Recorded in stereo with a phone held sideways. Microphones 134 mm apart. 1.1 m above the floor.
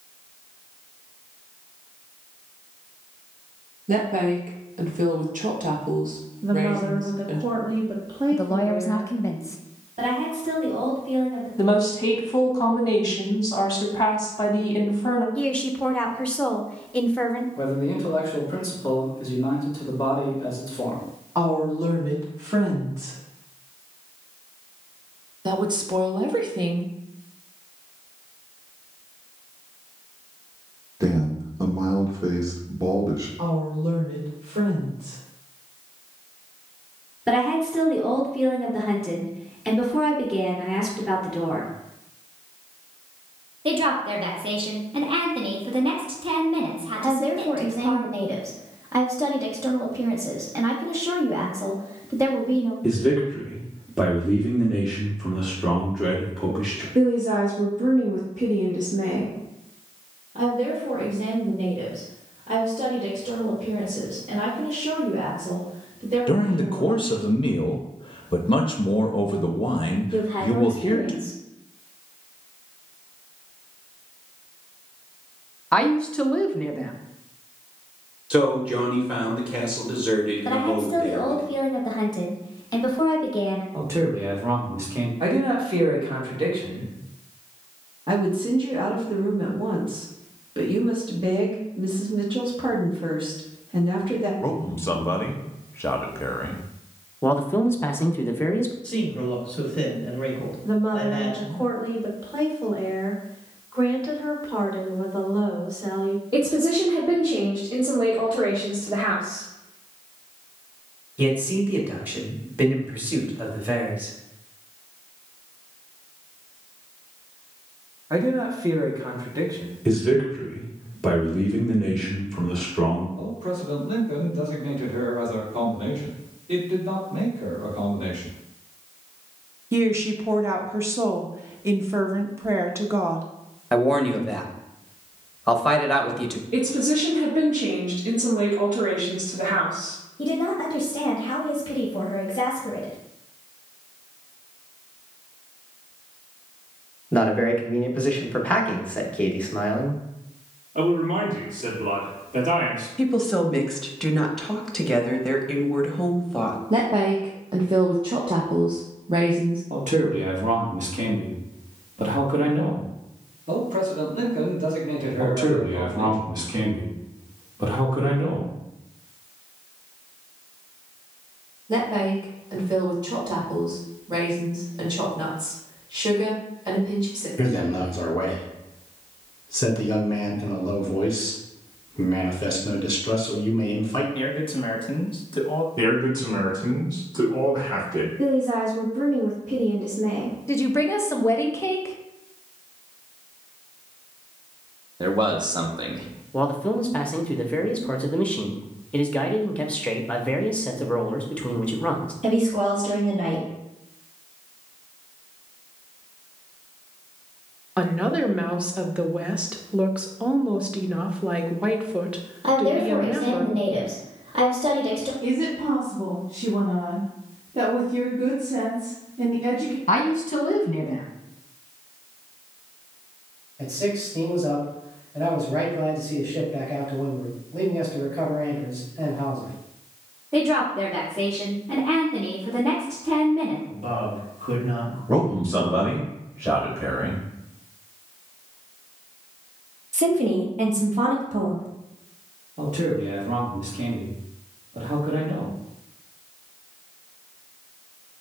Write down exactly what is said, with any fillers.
Net bake and fill with chopped apples, The raisins, mother was a and courtly but playful. The lawyer was not convinced. But I had still the old feeling of the... The most hateful combinations are surpassed by the infernal. Here she poured out her soul in fervent... Whether the intellectual principle is united to the body as its form. Our learned friends. That would spoil everything. Dan, a mild-faced, baldish. Our learned friends. But I had still the old feeling of the hunted, and before I began, I asked about the door. They dropped their vexation, and Anthony, for the next ten minutes, had to As therefore examine the natives. I have studied external appearances, and I can assure you, Axel, that there will be no... His victory, by relieving the nation from the strong dread of popish... Billy's eyes were brimming with pity and dismay. I have therefore examined the natives. I have studied external appearances, and I can assure you, Axel, that there will During be the no... course of the meal, but much more over the wine, you will hear... I used to live near them. So Johnny found the castle deserted. But I had still the old feeling of the hunted, and before I began... Oh, terribly, I have wronged Miss King. I do not fear a contradiction. I would send you out of the room at once, but you must beg Missus Mitchell's pardon first, and after that... Rope somebody, shouted Perry. While the film is passing through the various... Seeing her look so thin and wrinkled. The mother, with a courtly but playful air, granted her pardon with a low sally. Its position had been changed in some late alterations to the house. He had seen the abduction, been in pursuit of the fairies. I do not fear a contradiction. His victory, by relieving the nation from the strong... Oh, President Lincoln designated her as a combination. It did not make her a combination. Here she poured out her soul in fervent prayer to God. I warn you of that. I'll fight it out with you two. Its position had been changed in some late alterations to the house. He did not understand how his pity for her exasperated. Not a very convenient position for packing, said Katie, smiling. I will remind you, said Blood, that I am... People so mixed do not talk together their inward home thought. Let bake and fill with chopped apples, raisins... Oh, terribly, I have wronged Miss Candy. But how could I know? Oh, President Lincoln designated her... Oh, terribly, I have wronged Miss Candy. But how could I know? Let bake and fill with chopped apples, raisins, and chopped nuts, sugar, and a pinch of cinnamon. Here them nuts our way, said the young man in a low voice. We manifest no distrust, or you may invite their good Samaritans to all their good Samaritans to all the half-dead. Billy's eyes were brimming with pity and dismay. Did you bring us some wedding cake? There was something. While the film is passing through the various parts of the machine, it is guided and kept straight by various sets of rollers between which it runs. Heavy squalls during the night. Another mouse of the West looks almost enough like Whitefoot. I have therefore examined the natives. I have studied extra... Is it possible, she went on, that with your good sense and the education... I used to live near them. At six, steam was up, and I was right glad to see the ship back out to windward, leaving us to recover anchors and housing. They dropped their vexation, and Anthony, for the next ten minutes... Bob could not... Rope somebody, shouted Perry. Symphony and symphonic poem. Oh, terribly, I have wronged Miss Candy. But how could I know?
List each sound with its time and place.
3.9 s a woman speaking: 80° right, 1.1 m
6.4 s a woman speaking: 30° right (ahead or behind), 0.7 m
8.3 s a woman speaking: 20° left (ahead or behind), 0.7 m
10.0 s a woman speaking: 70° right (ahead or behind), 2.5 m
11.6 s a woman speaking: 30° left (ahead or behind), 1.4 m
15.3 s a woman speaking: 10° left (ahead or behind), 0.6 m
17.6 s a man speaking: 25° left (ahead or behind), 2.0 m
21.4 s a woman speaking: 20° right (ahead or behind), 1.5 m
25.4 s a woman speaking: 35° right (ahead or behind), 0.8 m
31.0 s a man speaking: 25° right (ahead or behind), 1.0 m
33.4 s a woman speaking: 70° right (ahead or behind), 3 m
37.3 s a woman speaking: 10° right (ahead or behind), 2.5 m
43.6 s a woman speaking: 40° right (ahead or behind), 1.0 m
47.0 s a woman speaking: 25° right (ahead or behind), 1.0 m
52.8 s a man speaking: centre (ahead or behind), 0.9 m
57.0 s a woman speaking: 70° right (ahead or behind), 1.0 m
60.4 s a woman speaking: 60° right (ahead or behind), 1.9 m
66.3 s a man speaking: 40° left (ahead or behind), 0.6 m
70.1 s a woman speaking: 15° right (ahead or behind), 2.5 m
75.7 s a woman speaking: 5° left (ahead or behind), 0.6 m
78.3 s a man speaking: 10° right (ahead or behind), 1.0 m
80.5 s a woman speaking: 30° left (ahead or behind), 1.0 m
83.7 s a man speaking: 20° right (ahead or behind), 1.1 m
85.2 s a man speaking: 40° right (ahead or behind), 1.6 m
88.1 s a woman speaking: 40° right (ahead or behind), 1.2 m
94.4 s a man speaking: 20° left (ahead or behind), 0.7 m
97.2 s a man speaking: 15° left (ahead or behind), 0.6 m
98.8 s a man speaking: 10° left (ahead or behind), 2.0 m
100.6 s a woman speaking: 25° right (ahead or behind), 1.5 m
106.3 s a woman speaking: 30° right (ahead or behind), 1.3 m
111.2 s a man speaking: 15° right (ahead or behind), 1.4 m
118.1 s a man speaking: 25° right (ahead or behind), 0.9 m
119.8 s a man speaking: 5° left (ahead or behind), 2 m
123.2 s a man speaking: 60° right (ahead or behind), 2.5 m
129.7 s a woman speaking: 20° right (ahead or behind), 0.6 m
133.7 s a man speaking: centre (ahead or behind), 0.8 m
136.5 s a woman speaking: 75° right (ahead or behind), 1.5 m
140.2 s a woman speaking: 35° left (ahead or behind), 1.0 m
147.1 s a man speaking: 10° left (ahead or behind), 0.9 m
150.8 s a man speaking: 70° right (ahead or behind), 1.9 m
153.0 s a woman speaking: centre (ahead or behind), 1.0 m
156.7 s a woman speaking: 40° right (ahead or behind), 0.7 m
159.7 s a man speaking: 65° right (ahead or behind), 1.4 m
163.5 s a man speaking: 80° right, 1.8 m
165.2 s a man speaking: 30° right (ahead or behind), 1.6 m
171.7 s a woman speaking: 35° right (ahead or behind), 2.5 m
177.4 s a man speaking: 30° left (ahead or behind), 1.6 m
184.1 s a man speaking: 40° left (ahead or behind), 1.0 m
185.8 s a man speaking: 35° right (ahead or behind), 2.5 m
188.2 s a woman speaking: 80° right, 1.1 m
190.5 s a woman speaking: 20° left (ahead or behind), 0.7 m
195.0 s a man speaking: 35° right (ahead or behind), 0.8 m
196.3 s a man speaking: 10° left (ahead or behind), 0.7 m
202.2 s a woman speaking: 70° right (ahead or behind), 2.0 m
207.8 s a woman speaking: 10° right (ahead or behind), 0.7 m
212.4 s a woman speaking: 45° right (ahead or behind), 2.5 m
215.2 s a woman speaking: 55° right (ahead or behind), 1.7 m
219.9 s a woman speaking: 55° left (ahead or behind), 0.8 m
223.6 s a man speaking: 30° right (ahead or behind), 3 m
230.3 s a woman speaking: 20° right (ahead or behind), 1.7 m
233.7 s a man speaking: 75° right (ahead or behind), 1.8 m
235.1 s a man speaking: 25° right (ahead or behind), 2.5 m
239.9 s a woman speaking: 65° right (ahead or behind), 1.2 m
242.6 s a man speaking: 65° right (ahead or behind), 1.9 m